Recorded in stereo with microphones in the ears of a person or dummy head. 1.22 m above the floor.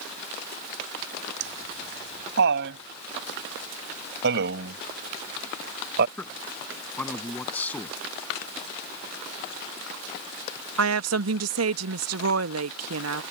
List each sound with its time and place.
1.4 s laughter: 65° right (ahead or behind); by 6.1 s 60° right (ahead or behind)
6.2 s a man speaking: 10° left (ahead or behind)
10.8 s a woman speaking: 85° right